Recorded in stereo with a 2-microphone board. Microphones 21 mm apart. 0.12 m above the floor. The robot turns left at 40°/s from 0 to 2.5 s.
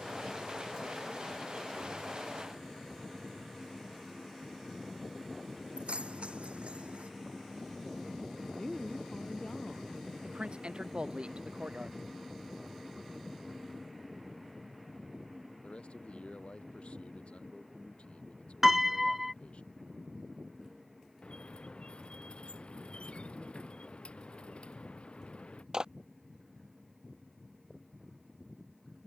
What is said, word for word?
The prince entered boldly into the courtyard. The rest of the year, life pursued its unbroken routine with its ordinary occupation.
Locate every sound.
5.8 s keys jangling: 75° right (ahead or behind)
8.6 s a woman speaking: 35° left (ahead or behind)
10.2 s a man speaking: 50° right (ahead or behind)
15.6 s a man speaking: 70° left (ahead or behind)
18.6 s a piano: 20° right (ahead or behind)
21.2 s a squeak: 60° left (ahead or behind)
25.7 s a clap: 40° right (ahead or behind)